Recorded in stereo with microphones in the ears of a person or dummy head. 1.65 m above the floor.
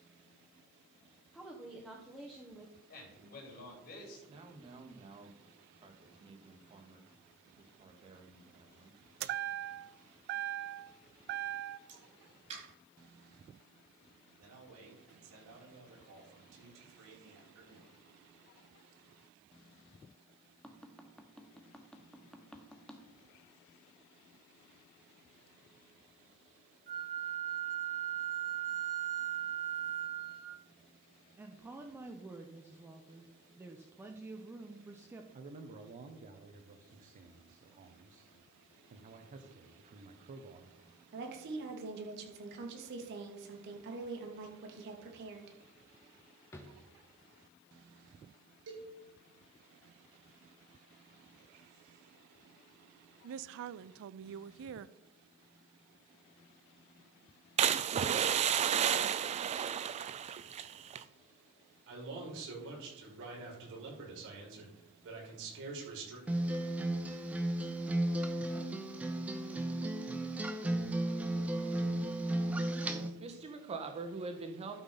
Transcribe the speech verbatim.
Probably inoculation with... And in weather like this... No, no, no. Parker's medium farmer is barbarian. Then I'll wait and send out another call from two to three in the afternoon. And upon my word, Missus Walker, there's plenty of room for skeptics. I remember a long gallery of rusty stands at Holmes, and how I hesitated between my crowbar. Alexei Alexandrovich was unconsciously saying something utterly unlike what he had prepared. Miss Harlan told me you were here. I long so much to ride after the leopardess, I answered, that I can scarce restrain. Mister McClobber, who had been helped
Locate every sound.
1.3 s a woman speaking: centre (ahead or behind), 1.3 m
2.9 s a man speaking: 50° left (ahead or behind), 4 m
4.3 s a man speaking: 30° right (ahead or behind), 1.8 m
9.2 s a chime: 55° right (ahead or behind), 0.6 m
11.9 s a pop: 35° right (ahead or behind), 5.5 m
14.4 s a man speaking: 85° right, 4.5 m
20.6 s tapping: 5° left (ahead or behind), 1.3 m
26.9 s a flute: 50° right (ahead or behind), 1.9 m
31.4 s a woman speaking: 10° right (ahead or behind), 0.8 m
35.3 s a man speaking: 40° right (ahead or behind), 1.0 m
41.1 s a woman speaking: 60° right (ahead or behind), 3 m
46.5 s a drawer: 15° left (ahead or behind), 0.8 m
48.7 s a cowbell: 70° right (ahead or behind), 5 m
53.2 s a woman speaking: 70° right (ahead or behind), 0.6 m
57.6 s a splash: 35° right (ahead or behind), 0.5 m
61.9 s a man speaking: 70° right (ahead or behind), 6 m
66.3 s a guitar: 10° right (ahead or behind), 0.9 m
73.2 s a woman speaking: 35° right (ahead or behind), 1.4 m